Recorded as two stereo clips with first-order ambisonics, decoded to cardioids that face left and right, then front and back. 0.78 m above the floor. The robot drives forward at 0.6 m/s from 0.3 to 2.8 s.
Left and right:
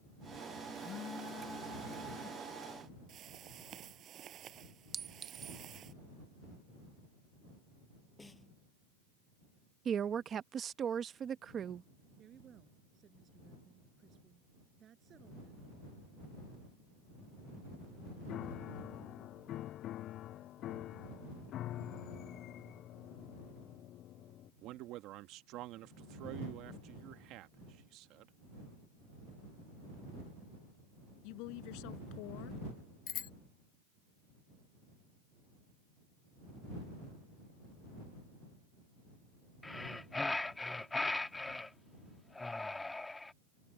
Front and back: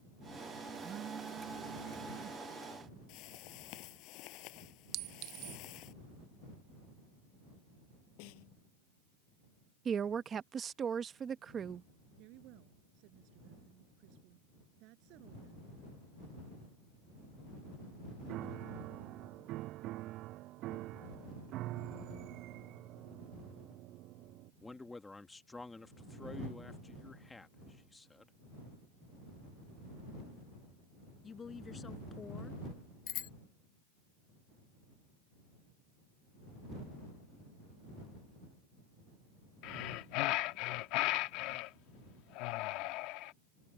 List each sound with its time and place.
0.8 s a phone buzzing: 125° left; by 2.4 s 155° left
3.1 s a whoosh: 35° right
4.9 s a clink: 155° right
8.2 s a snare drum: 10° left
9.8 s a woman speaking: 135° right
12.2 s a woman speaking: 150° right
18.3 s a piano: 140° left
24.6 s a man speaking: 80° right
31.2 s a woman speaking: 70° left
33.1 s a bicycle bell: 40° left
39.6 s breathing: 10° left